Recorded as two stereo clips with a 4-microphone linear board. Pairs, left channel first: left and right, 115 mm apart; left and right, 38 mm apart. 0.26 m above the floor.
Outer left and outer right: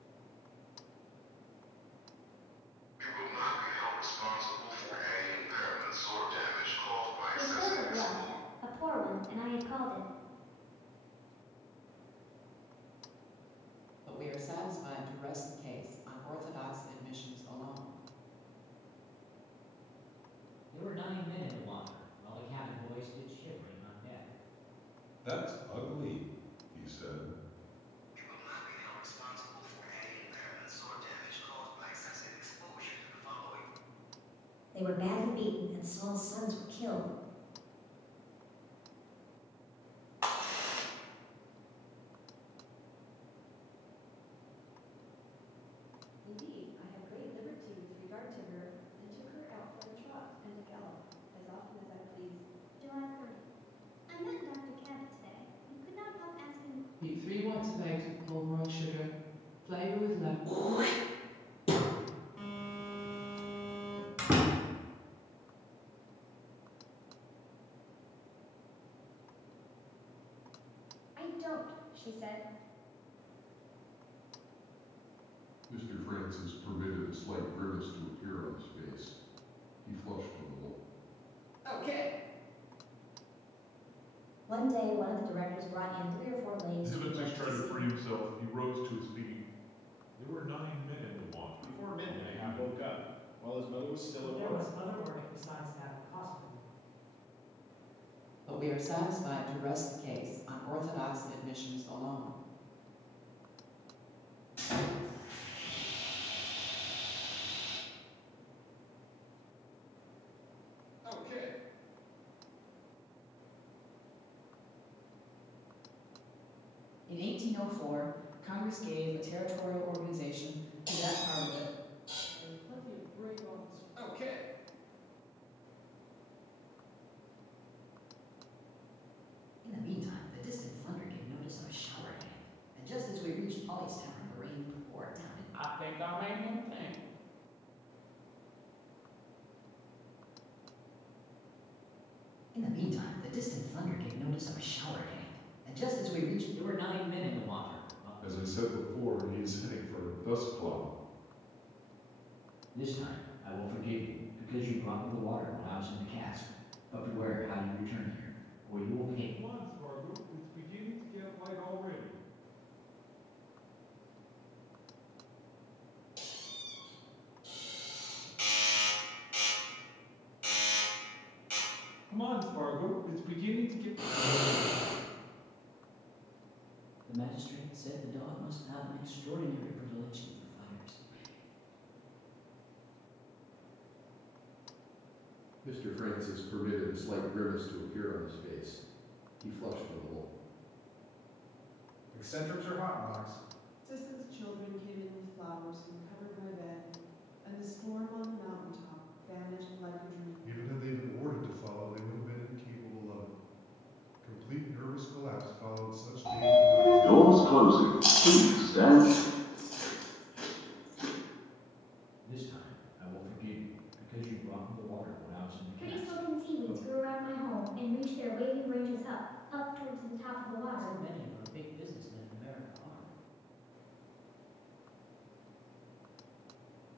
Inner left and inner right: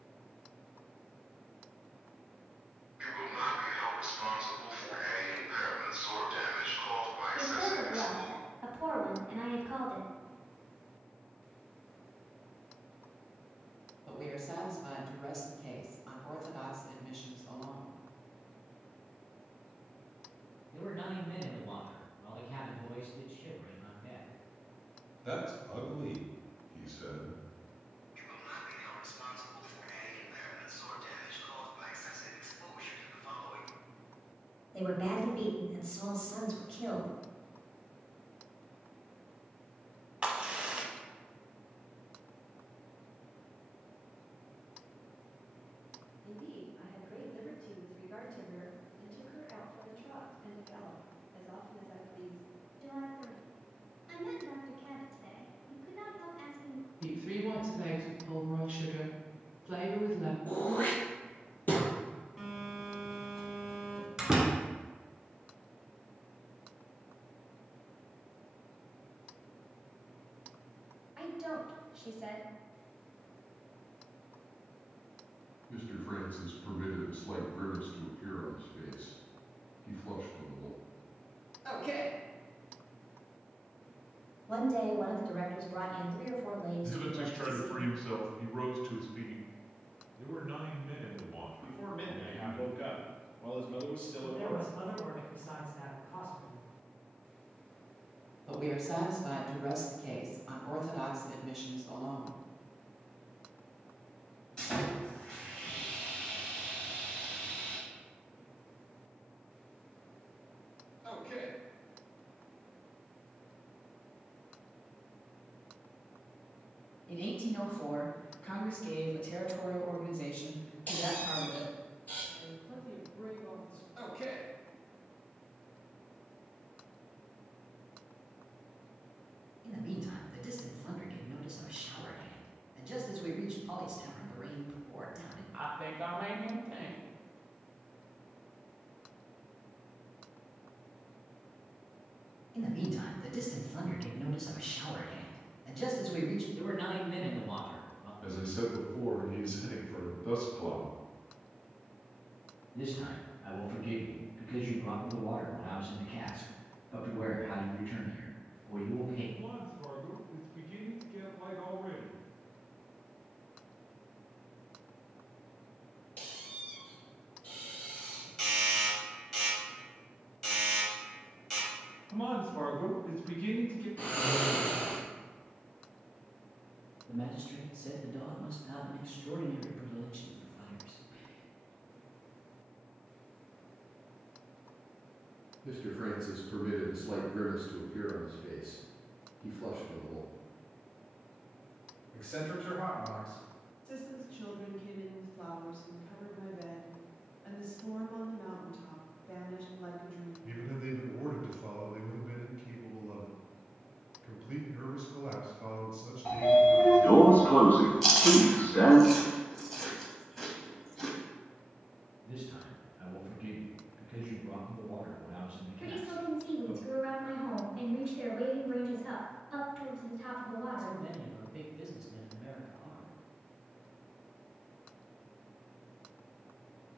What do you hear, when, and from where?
3.0 s a man speaking: 20° right (ahead or behind), 1.2 m
7.3 s a woman speaking: 25° right (ahead or behind), 1.0 m
14.1 s a woman speaking: 5° left (ahead or behind), 1.0 m
20.7 s a man speaking: 60° left (ahead or behind), 2.0 m
25.2 s a man speaking: 5° left (ahead or behind), 1.0 m
28.1 s a man speaking: 25° left (ahead or behind), 1.8 m
34.7 s a woman speaking: 20° left (ahead or behind), 1.1 m
40.2 s a crack: 25° right (ahead or behind), 0.6 m
46.2 s a woman speaking: 30° left (ahead or behind), 1.3 m
52.8 s a woman speaking: centre (ahead or behind), 1.0 m
57.0 s a woman speaking: 25° right (ahead or behind), 1.8 m
60.5 s throat clearing: 55° left (ahead or behind), 1.3 m
62.4 s a phone buzzing: 5° left (ahead or behind), 0.7 m
64.2 s a door slam: 10° right (ahead or behind), 1.4 m
71.2 s a woman speaking: 15° right (ahead or behind), 1.1 m
75.7 s a man speaking: 50° left (ahead or behind), 2.0 m
81.7 s a man speaking: 20° left (ahead or behind), 1.2 m
84.5 s a woman speaking: 25° left (ahead or behind), 1.3 m
86.8 s a man speaking: 15° left (ahead or behind), 1.2 m
90.2 s a man speaking: 35° right (ahead or behind), 1.3 m
91.6 s a man speaking: 40° left (ahead or behind), 1.8 m
94.2 s a man speaking: 60° left (ahead or behind), 1.8 m
98.5 s a woman speaking: centre (ahead or behind), 1.0 m
104.6 s sawing: 20° left (ahead or behind), 1.6 m
111.0 s a man speaking: 30° left (ahead or behind), 1.2 m
117.1 s a man speaking: 35° left (ahead or behind), 1.2 m
120.9 s a squeak: 40° left (ahead or behind), 1.9 m
122.3 s a man speaking: 30° left (ahead or behind), 1.4 m
124.0 s a man speaking: 5° left (ahead or behind), 1.0 m
129.6 s a man speaking: 20° right (ahead or behind), 1.4 m
135.5 s a woman speaking: 20° right (ahead or behind), 1.0 m
142.5 s a man speaking: 5° left (ahead or behind), 1.0 m
146.5 s a man speaking: 20° left (ahead or behind), 1.7 m
148.2 s a man speaking: 30° left (ahead or behind), 1.4 m
152.7 s a man speaking: 40° left (ahead or behind), 1.7 m
159.3 s a man speaking: 30° right (ahead or behind), 1.8 m
166.2 s a squeak: 40° left (ahead or behind), 1.8 m
168.4 s a doorbell: 15° left (ahead or behind), 1.6 m
172.1 s a man speaking: 45° left (ahead or behind), 1.3 m
174.0 s snoring: 50° left (ahead or behind), 1.5 m
177.1 s a man speaking: 25° left (ahead or behind), 1.7 m
181.1 s whispering: 25° left (ahead or behind), 1.8 m
185.6 s a man speaking: 10° left (ahead or behind), 2.0 m
192.1 s a man speaking: 20° left (ahead or behind), 0.9 m
193.8 s a woman speaking: 30° left (ahead or behind), 1.4 m
200.4 s a man speaking: 10° right (ahead or behind), 1.0 m
206.2 s a sliding door: 50° left (ahead or behind), 0.7 m
208.0 s chewing: 10° left (ahead or behind), 0.9 m
212.3 s a man speaking: 25° right (ahead or behind), 1.5 m
215.8 s a woman speaking: centre (ahead or behind), 1.9 m
220.8 s a man speaking: 15° right (ahead or behind), 1.0 m